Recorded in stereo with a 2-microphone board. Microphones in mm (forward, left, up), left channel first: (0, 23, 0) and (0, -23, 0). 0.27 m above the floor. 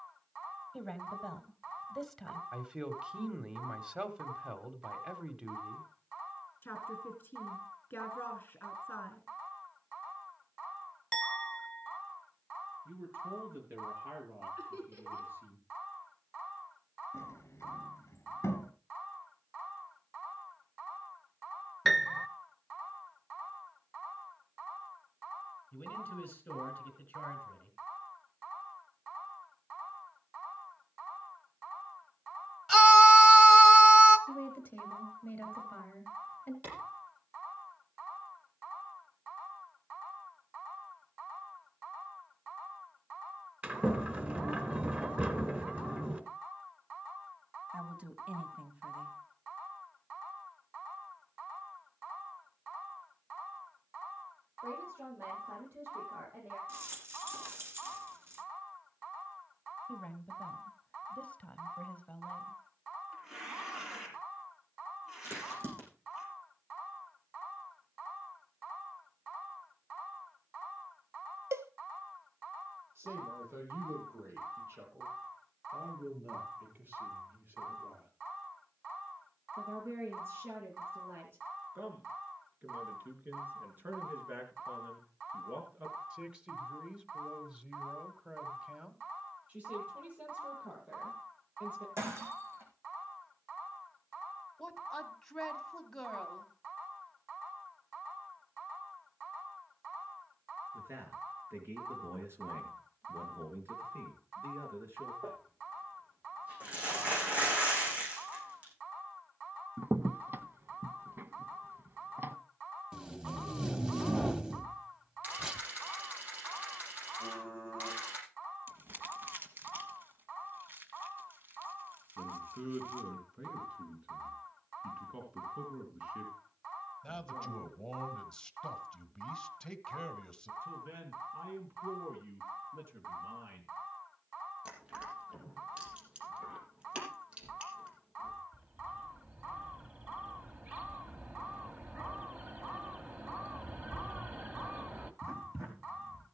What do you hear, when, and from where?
0.7 s a woman speaking: 5° left (ahead or behind), 1.2 m
2.5 s a man speaking: 15° right (ahead or behind), 1.1 m
6.6 s a woman speaking: 40° left (ahead or behind), 4 m
11.1 s a clink: 15° left (ahead or behind), 1.0 m
12.8 s a man speaking: 50° right (ahead or behind), 6 m
14.6 s laughter: 65° right (ahead or behind), 4.5 m
17.1 s a sliding door: 75° left (ahead or behind), 1.0 m
21.9 s a piano: 5° left (ahead or behind), 0.6 m
25.7 s a man speaking: 30° left (ahead or behind), 3.5 m
32.7 s a scream: 10° right (ahead or behind), 1.1 m
34.3 s a woman speaking: 35° left (ahead or behind), 3.5 m
36.6 s a clap: 45° right (ahead or behind), 8 m
43.6 s a sliding door: 30° right (ahead or behind), 1.8 m
47.7 s a woman speaking: 30° right (ahead or behind), 1.4 m
54.6 s a woman speaking: 50° right (ahead or behind), 9.5 m
56.7 s a rattle: 60° right (ahead or behind), 2.5 m
59.9 s a woman speaking: 30° left (ahead or behind), 1.1 m
63.1 s tearing paper: 15° right (ahead or behind), 6.5 m
65.2 s a crack: 60° right (ahead or behind), 6.5 m
71.5 s a cowbell: 80° right, 0.9 m
73.0 s a man speaking: 65° right (ahead or behind), 7.5 m
75.7 s a man speaking: 45° right (ahead or behind), 5 m
79.6 s a woman speaking: 60° right (ahead or behind), 6 m
81.8 s a man speaking: 45° right (ahead or behind), 3.5 m
86.1 s a man speaking: 20° right (ahead or behind), 1.4 m
89.5 s a woman speaking: 30° right (ahead or behind), 8.5 m
92.0 s breaking glass: 65° right (ahead or behind), 3.5 m
94.6 s a woman speaking: 10° left (ahead or behind), 1.8 m
100.7 s a man speaking: 60° right (ahead or behind), 4.5 m
105.2 s crumpling: 35° right (ahead or behind), 7.5 m
109.8 s a crack: 50° right (ahead or behind), 0.6 m
112.9 s tape being pulled: 15° right (ahead or behind), 0.8 m
115.2 s a camera shutter: 40° right (ahead or behind), 7 m
117.2 s typing on a keyboard: 45° right (ahead or behind), 9 m
118.7 s crumpling: 50° right (ahead or behind), 1.5 m
122.2 s a man speaking: 25° right (ahead or behind), 2.5 m
127.0 s a man speaking: 15° left (ahead or behind), 1.1 m
130.6 s a man speaking: 60° right (ahead or behind), 3.5 m
134.7 s crushing: 25° right (ahead or behind), 4 m
138.5 s a bird: 35° right (ahead or behind), 1.0 m
145.2 s writing: 75° right (ahead or behind), 4.5 m